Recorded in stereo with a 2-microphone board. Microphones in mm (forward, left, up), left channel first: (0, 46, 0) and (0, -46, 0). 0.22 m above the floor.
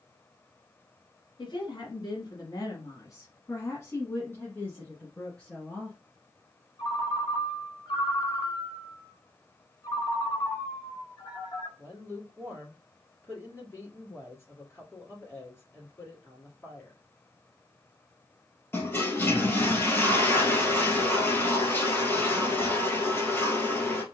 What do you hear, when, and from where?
1.4 s a woman speaking: 55° left (ahead or behind), 1.7 m; by 6.0 s 5° left (ahead or behind), 2.5 m
6.8 s a ringtone: 50° left (ahead or behind), 2 m
11.8 s a woman speaking: 25° left (ahead or behind), 3.5 m
18.7 s a toilet flushing: 25° left (ahead or behind), 1.8 m